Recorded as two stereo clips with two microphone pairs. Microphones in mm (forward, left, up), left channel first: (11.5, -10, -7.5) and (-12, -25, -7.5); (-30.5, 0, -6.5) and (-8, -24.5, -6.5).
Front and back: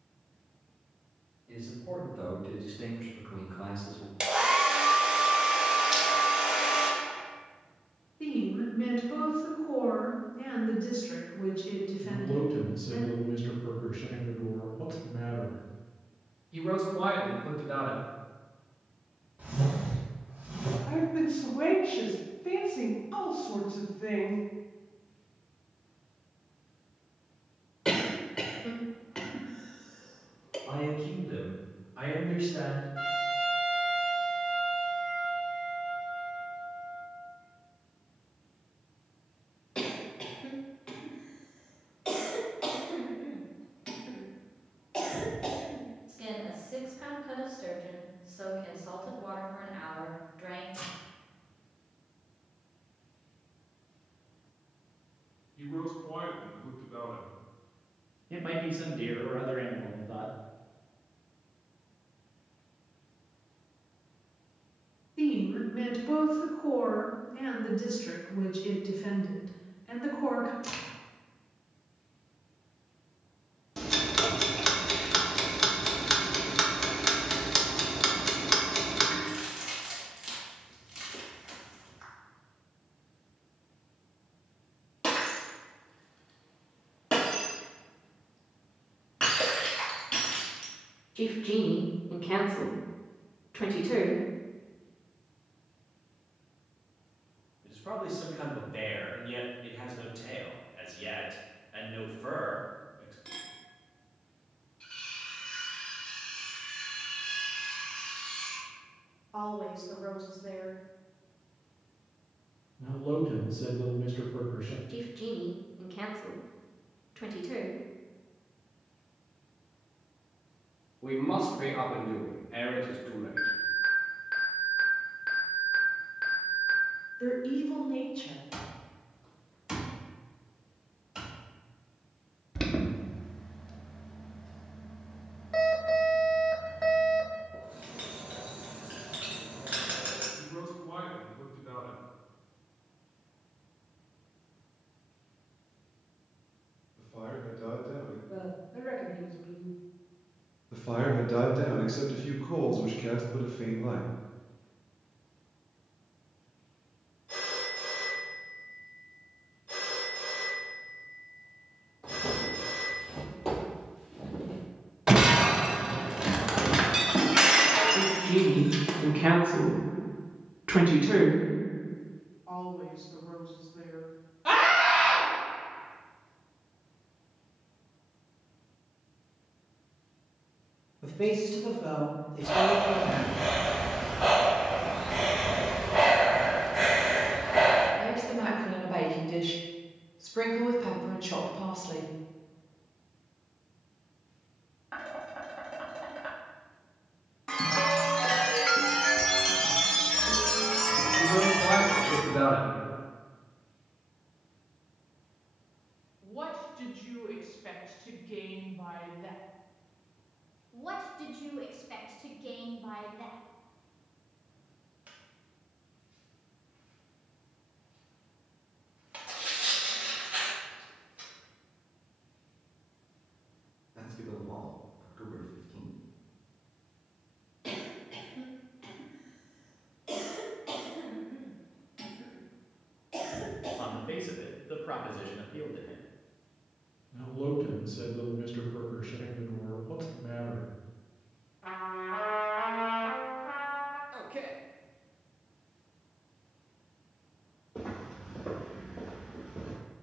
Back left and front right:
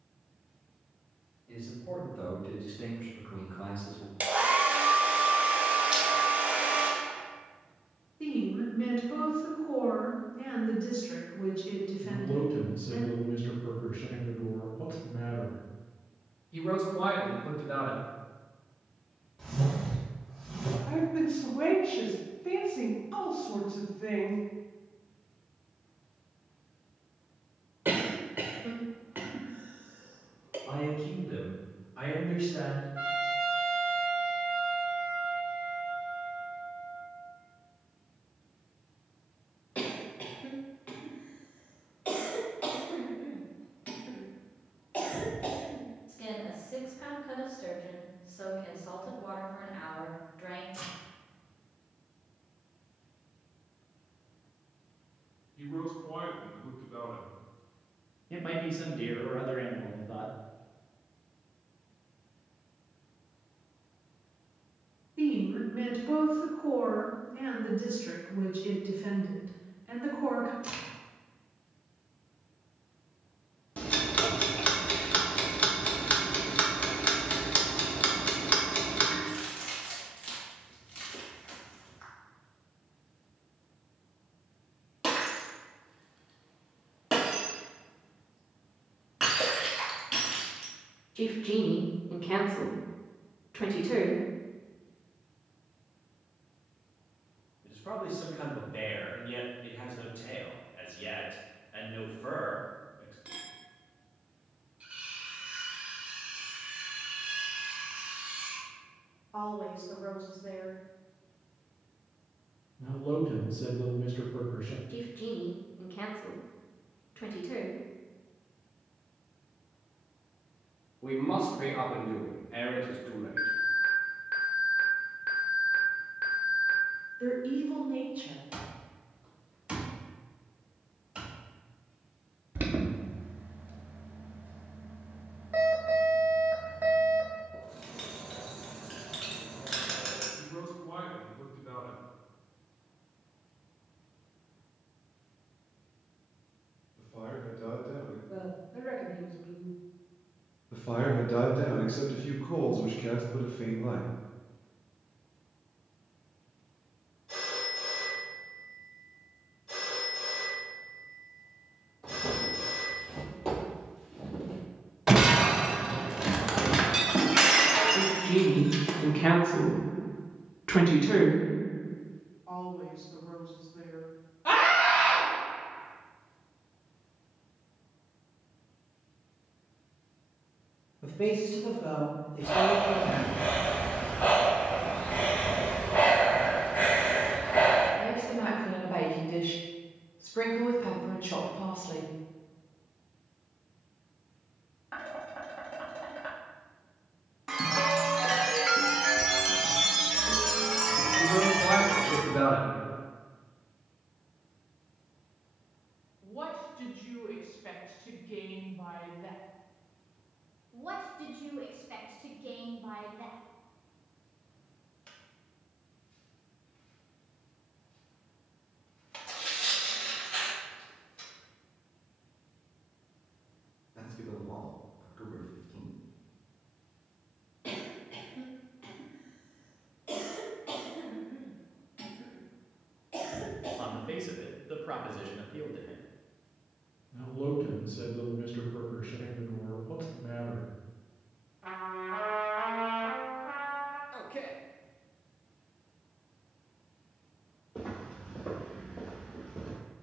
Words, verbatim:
It is important, though, to distinguish between classes. Theme meant both the Corps and the district which it defended. Lowton, said and little Mister Perker, shutting the door. What's the matter? He rose quietly and looked about him. I've been so anxious, fancying all sorts of things. I have killed him. I understand. Skin a six-pound cut of sturgeon, soak in salted water for an hour, drain. He rose quietly and looked about him. It might be some deer or other animal, he thought. Theme meant both the Corps and the district which it defended, and the Corps. Chief Genie in Council. twenty-two. It is probably some kind of a bear, and yet it has no tail, as yet, and no fur. Ex Always the roses there. Now, Lowton, said little Mister Perker. Chief Genie in Council. twenty-two. We must pay up anew, ere it is too late. Their evil nature. He rose quietly and looked about him. The fire had died down. Well, I reckon he was blue. The fire had died down, except a few coals which cast but a faint light. Chief Genie in Council. twenty-two. Always the roses there. Ah! With faces to the foe, they started for attack. Place the mackerel in a baking dish. Sprinkle with pepper and chopped parsley. He rose quietly and looked about him. What did you expect to gain by that? What did you expect to gain by that? Baskerville Hall, October fifteenth. On the face of it, the proposition appealed to him. Now, Lowton, said little Mister Perker, shutting the door. What's the matter? Okay.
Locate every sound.
1.5 s a man speaking: 170° left, 1.3 m; by 4.1 s 85° left, 1.1 m
4.2 s a hair dryer: 85° right, 0.6 m
5.9 s crushing: 95° right, 0.8 m
8.2 s a woman speaking: 75° left, 1.2 m
12.0 s a man speaking: 115° left, 1.2 m
16.5 s a man speaking: 145° left, 1.8 m
19.4 s a whoosh: 155° right, 1.1 m
20.9 s a woman speaking: 75° left, 0.9 m
27.9 s a cough: 40° right, 0.7 m
30.7 s a man speaking: 175° right, 1.2 m
33.0 s a trumpet: 35° right, 1.0 m
39.8 s a cough: 95° left, 0.9 m
46.1 s a woman speaking: 160° left, 1.3 m
50.7 s a crack: 70° left, 2.0 m
55.6 s a man speaking: 90° left, 1.5 m
58.3 s a man speaking: 170° right, 1.0 m
65.2 s a woman speaking: 25° right, 0.8 m
70.6 s a crack: 70° right, 0.6 m
73.8 s ticking: 115° left, 0.5 m
79.2 s a crack: 140° left, 1.5 m
85.0 s breaking glass: 45° left, 1.7 m
91.2 s a woman speaking: 80° left, 1.4 m
97.6 s a man speaking: 130° left, 0.8 m
103.2 s a clink: 10° right, 0.8 m
104.8 s cutlery clinking: 5° right, 0.6 m
109.3 s a woman speaking: 130° left, 1.3 m
112.8 s a man speaking: 130° left, 1.0 m
114.9 s a woman speaking: 130° left, 0.8 m
121.0 s a man speaking: 90° left, 0.7 m
123.4 s an alarm: 45° right, 0.8 m
127.2 s a woman speaking: 20° right, 0.8 m
128.5 s an alarm clock: 90° right, 0.8 m
132.6 s an alarm: 45° right, 0.5 m
137.5 s writing: 150° right, 1.1 m
140.4 s a man speaking: 130° left, 2.0 m
147.0 s a man speaking: 120° left, 2.0 m
148.3 s a woman speaking: 85° left, 0.9 m
150.7 s a man speaking: 110° left, 0.5 m
157.3 s a phone ringing: 60° left, 1.3 m
162.0 s footsteps: 80° left, 1.9 m; by 164.6 s 160° right, 1.3 m
165.1 s breaking glass: 115° right, 0.5 m
167.9 s a woman speaking: 170° right, 1.0 m
172.5 s a woman speaking: 90° left, 1.6 m
174.4 s a scream: 145° left, 1.5 m
181.0 s a man speaking: 115° left, 0.9 m
182.4 s breathing: 115° left, 0.6 m
188.0 s a woman speaking: 120° left, 0.9 m
194.9 s dishes clattering: 155° left, 1.0 m
197.5 s a chime: 30° left, 0.5 m
201.2 s a man speaking: 120° left, 1.8 m
206.2 s a woman speaking: 105° left, 1.1 m
210.7 s a woman speaking: 60° right, 0.5 m
215.1 s a squeak: 175° right, 0.6 m
219.3 s tearing paper: 175° right, 1.3 m
223.9 s a man speaking: 170° left, 1.3 m
227.6 s a cough: 115° left, 1.8 m
233.8 s a man speaking: 25° left, 0.7 m
237.1 s a man speaking: 105° left, 0.9 m
241.6 s a trumpet: 25° left, 1.1 m
244.1 s a man speaking: straight behind, 0.5 m
247.8 s footsteps: 90° left, 1.8 m; by 249.8 s 175° right, 1.8 m